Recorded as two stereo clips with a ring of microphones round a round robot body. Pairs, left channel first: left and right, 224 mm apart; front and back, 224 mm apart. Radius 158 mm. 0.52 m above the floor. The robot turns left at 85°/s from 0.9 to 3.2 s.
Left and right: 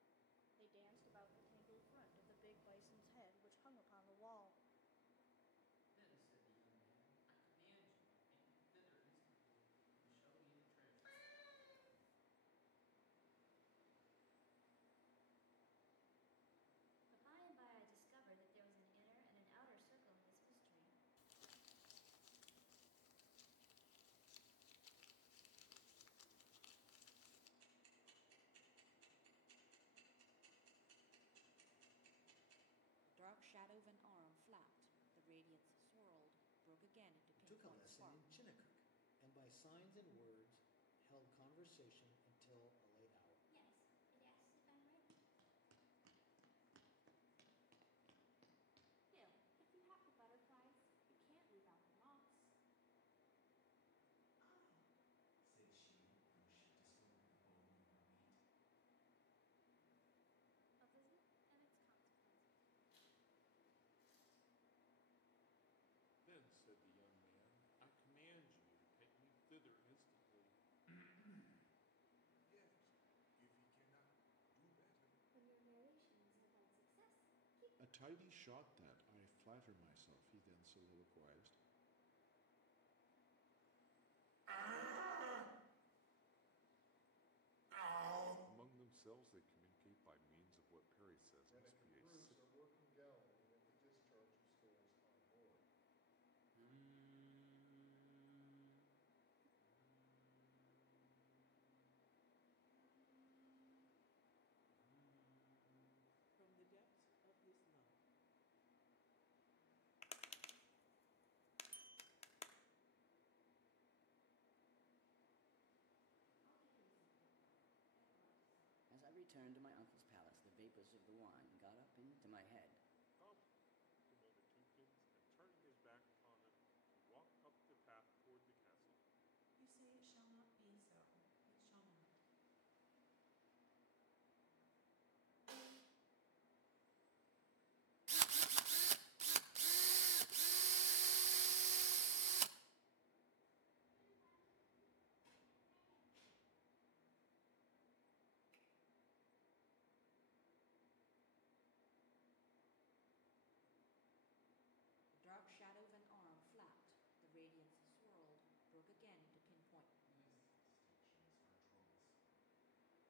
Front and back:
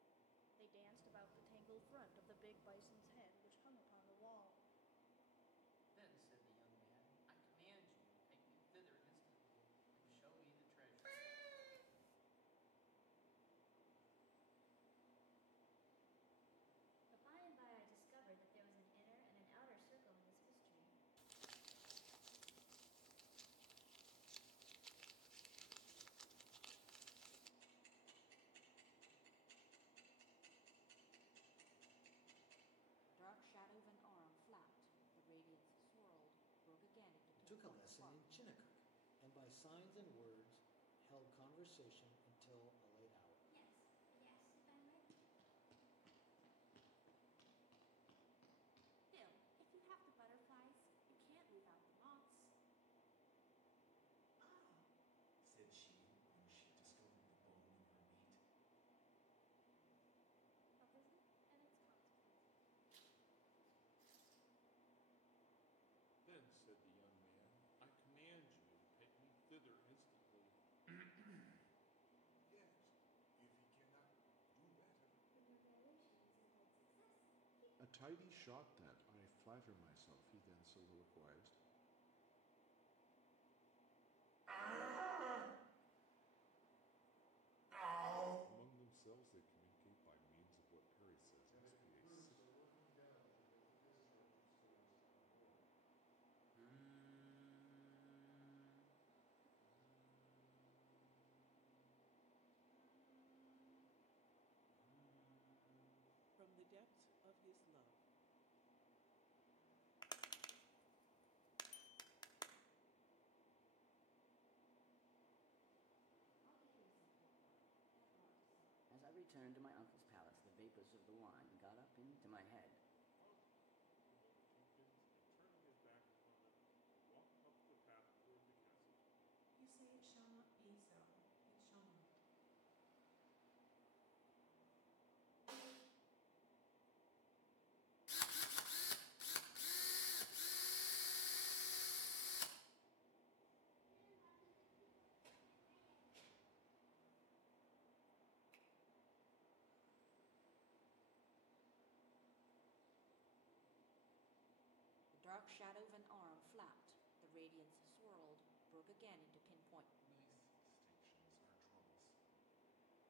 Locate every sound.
0.6 s a woman speaking: 145° right, 0.8 m; by 4.6 s 20° left, 0.8 m
6.0 s a man speaking: 95° left, 4 m
11.0 s a cat meowing: 135° left, 1.8 m
17.1 s a woman speaking: 120° right, 1.9 m
21.2 s crumpling: 85° left, 0.8 m
27.6 s ticking: 125° right, 2 m
33.1 s a woman speaking: 60° right, 0.7 m
37.4 s a man speaking: 55° left, 1.5 m
43.5 s a woman speaking: 45° left, 4 m
45.1 s running footsteps: 120° right, 2.0 m; by 48.9 s 20° right, 3 m
49.1 s a woman speaking: 175° right, 1.2 m
54.4 s a man speaking: 125° left, 7.5 m
60.8 s a woman speaking: 115° right, 1.1 m
62.9 s a zipper: 130° left, 4.5 m
66.3 s a man speaking: 50° left, 1.4 m
70.9 s breathing: 130° left, 3.5 m
72.5 s a man speaking: 55° left, 2.5 m
75.3 s a woman speaking: 50° right, 1.3 m
77.8 s a man speaking: 110° right, 0.7 m
84.5 s a shout: 95° right, 2 m
88.5 s a man speaking: 10° right, 0.8 m
91.5 s a man speaking: straight ahead, 2.5 m
96.5 s singing: 95° right, 1.2 m
99.6 s singing: 50° left, 1.8 m
106.4 s a woman speaking: 135° left, 0.9 m
110.0 s tapping: 55° left, 0.6 m
111.7 s a bell: 5° right, 0.7 m
116.4 s a woman speaking: 60° left, 3.5 m
118.9 s a man speaking: 105° right, 0.8 m
123.2 s a man speaking: 5° left, 1.1 m
129.6 s a woman speaking: 130° right, 2.5 m
135.5 s a snare drum: 110° right, 2.5 m
138.1 s a drill: 35° right, 0.5 m
143.8 s a child speaking: 130° left, 9 m
148.5 s a finger snap: 135° right, 1.3 m
155.1 s a woman speaking: 125° left, 1.3 m
160.0 s a man speaking: 135° left, 3.5 m